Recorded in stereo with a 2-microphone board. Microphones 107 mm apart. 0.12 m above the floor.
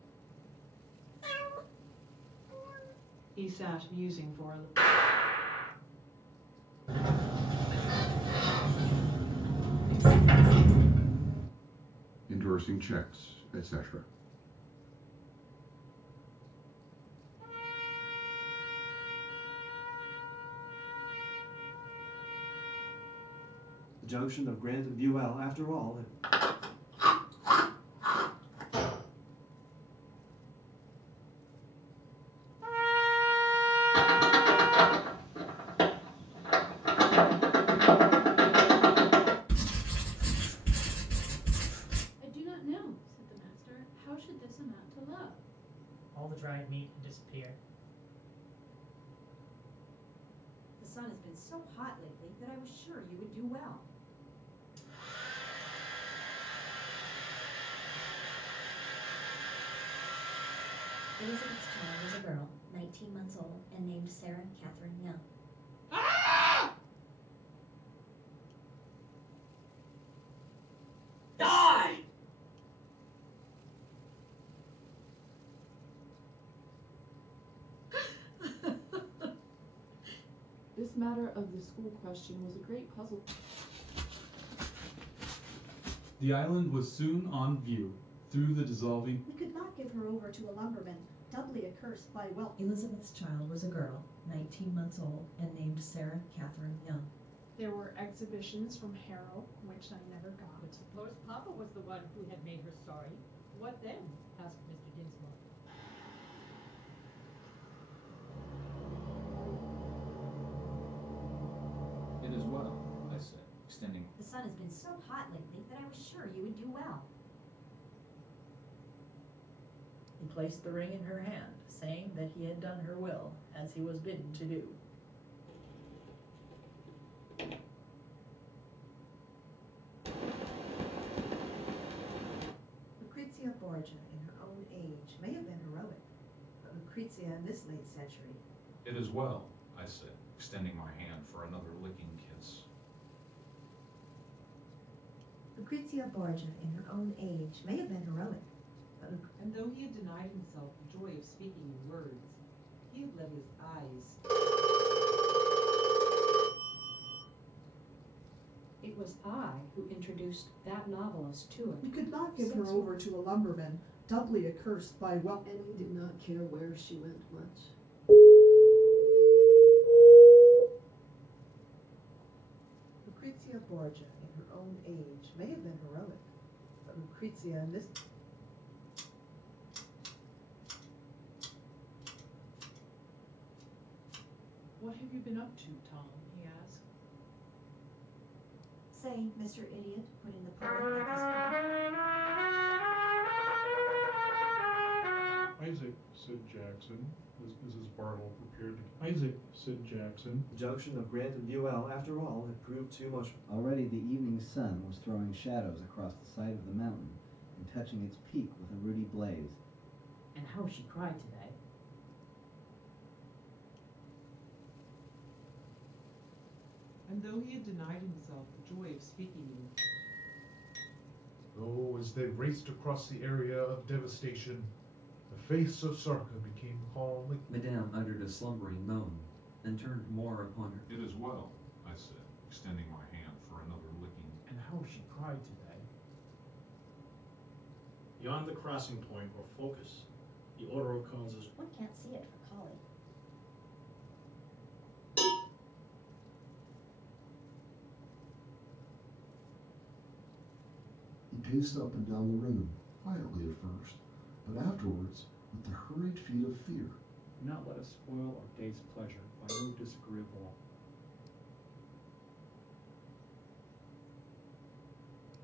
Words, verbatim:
He sat musing for a little. Endorsing checks, et cetera. The junction of Grant and Buell, after all. How should this amount to love? All the dried meat had disappeared. The sun has been so hot lately that I was sure you would do well. Elizabeth's child was a girl, nineteen months old, and named Sarah Catherine Young. Ah! Die! This matter of the school question was a great puzzle. The island was soon on view through the dissolving. We could not give her over to a lumberman, doubly accursed by wealth. Elizabeth's child was a girl, nineteen months old, and named Sarah Catherine Young. There were exhibitions from Harrow, which I never got. But suppose Papa was the one who had made her sorry. What then? Asked Mister Dinsmore. It is well, I said, extending. The sun has been so hot lately that I was sure you would do well. He placed the ring in her hand, saying that he had done her will, as he was bidden to do. Lucrezia Borgia, in her own age, may have been heroic, but Lucrezia in this late century. It is well, I said, extending my hand for another licking kiss. Lucrezia Borgia, in her own age, may have been heroic, but Luc and though he had denied himself the joy of speaking in words, he had let his eyes. It was I who introduced that novelist to it. We could not give Since her over to a lumberman, doubly accursed by wealth. And he did not care where she went much. Lucrezia Borgia, in her own age, may have been heroic, but Lucrezia in this... What have you been up to, Tom? He asked. Say, Mister Idiot, put in the poet like his Isaac, said Jackson, as Missus Bartle prepared to... Isaac, said Jackson. The junction of Grant and Buell, after all, had proved too much. Already the evening sun was throwing shadows across the side of the mountain and touching its peak with a ruddy blaze. And how she cried today. And though he had denied himself the joy of speaking in... Though as they raced across the area of devastation, the face of Sarka became calm. Madame uttered a slumbering moan, and turned more upon her. It is well, I said, extending my hand for another licking. And how she cried today. Beyond the crossing point, or focus, the order of cones is... One can't see it for Collie. He paced up and down the room, quietly at first, but afterwards, with the hurried feet of fear. Do not let us spoil our day's pleasure by no disagreeable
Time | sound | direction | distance
1.2 | a cat meowing | 45° left (ahead or behind) | 1.1 m
3.4 | a woman speaking | 10° right (ahead or behind) | 1.4 m
4.8 | a gunshot | 25° left (ahead or behind) | 2 m
6.9 | a sliding door | 40° right (ahead or behind) | 1.2 m
12.3 | a man speaking | 10° right (ahead or behind) | 1.2 m
17.4 | a trumpet | 65° left (ahead or behind) | 0.7 m
24.0 | a man speaking | 30° left (ahead or behind) | 2 m
26.2 | chewing | 35° left (ahead or behind) | 1.0 m
28.7 | a gunshot | 45° left (ahead or behind) | 1.3 m
32.6 | a trumpet | 25° right (ahead or behind) | 0.7 m
33.9 | a squeak | 35° left (ahead or behind) | 2 m
39.5 | writing | 10° left (ahead or behind) | 1.9 m
42.2 | a woman speaking | 15° right (ahead or behind) | 1.8 m
46.1 | a man speaking | 30° right (ahead or behind) | 1.4 m
50.8 | a woman speaking | 25° left (ahead or behind) | 1.4 m
54.8 | a hair dryer | 10° left (ahead or behind) | 1.4 m
61.2 | a woman speaking | 20° left (ahead or behind) | 1.2 m
65.9 | a scream | 15° right (ahead or behind) | 1.4 m
71.4 | a shout | 5° right (ahead or behind) | 1.8 m
77.9 | a giggle | 35° right (ahead or behind) | 0.7 m
80.8 | a woman speaking | 5° left (ahead or behind) | 1.3 m
83.3 | footsteps | 85° right | 0.9 m
86.2 | a man speaking | 30° left (ahead or behind) | 1.1 m
89.3 | a woman speaking | 10° right (ahead or behind) | 1.9 m
92.6 | a woman speaking | 20° left (ahead or behind) | 1.4 m
97.6 | a woman speaking | 5° left (ahead or behind) | 1.6 m
100.6 | a woman speaking | 15° left (ahead or behind) | 1.2 m
105.7 | singing | 35° left (ahead or behind) | 1.0 m
112.2 | a man speaking | 40° right (ahead or behind) | 1.5 m
114.2 | a woman speaking | 10° left (ahead or behind) | 1.3 m
120.2 | a man speaking | 15° left (ahead or behind) | 1.1 m
125.5 | a sliding door | 70° left (ahead or behind) | 0.6 m
130.1 | a pop | 75° right (ahead or behind) | 0.7 m
133.0 | a woman speaking | 20° left (ahead or behind) | 1.3 m
138.8 | a man speaking | 20° left (ahead or behind) | 1.3 m
145.6 | a woman speaking | 15° right (ahead or behind) | 1.4 m
149.4 | a woman speaking | 15° left (ahead or behind) | 1.3 m
154.2 | a phone ringing | 15° left (ahead or behind) | 2 m
158.8 | a woman speaking | 15° left (ahead or behind) | 1.7 m
161.8 | a woman speaking | 30° right (ahead or behind) | 1.6 m
165.4 | a woman speaking | 15° right (ahead or behind) | 2.0 m
168.1 | an alarm | 25° left (ahead or behind) | 1.7 m
173.1 | a woman speaking | 25° right (ahead or behind) | 1.6 m
177.9 | scissors | 5° right (ahead or behind) | 2 m
184.8 | a woman speaking | 15° right (ahead or behind) | 1.6 m
188.9 | a woman speaking | 25° right (ahead or behind) | 1.1 m
190.6 | a trumpet | 5° left (ahead or behind) | 2 m
195.6 | a man speaking | 10° right (ahead or behind) | 1.5 m
199.0 | a man speaking | 20° right (ahead or behind) | 1.2 m
200.5 | a man speaking | 25° right (ahead or behind) | 1.8 m
203.5 | a man speaking | 35° left (ahead or behind) | 2.0 m
210.3 | a man speaking | 10° left (ahead or behind) | 1.4 m
217.1 | a woman speaking | 30° left (ahead or behind) | 1.5 m
219.8 | a clink | 30° right (ahead or behind) | 1.4 m
221.6 | a man speaking | 20° left (ahead or behind) | 1.0 m
227.5 | a man speaking | 25° left (ahead or behind) | 1.7 m
230.9 | a man speaking | 20° left (ahead or behind) | 1.5 m
234.5 | a man speaking | 5° right (ahead or behind) | 1.9 m
238.2 | a man speaking | 10° right (ahead or behind) | 1.5 m
241.6 | a woman speaking | 10° left (ahead or behind) | 2 m
245.2 | a cowbell | 15° left (ahead or behind) | 1.5 m
251.3 | a man speaking | 25° right (ahead or behind) | 1.7 m
257.4 | a man speaking | 5° left (ahead or behind) | 2 m
259.5 | a cowbell | centre (ahead or behind) | 1.9 m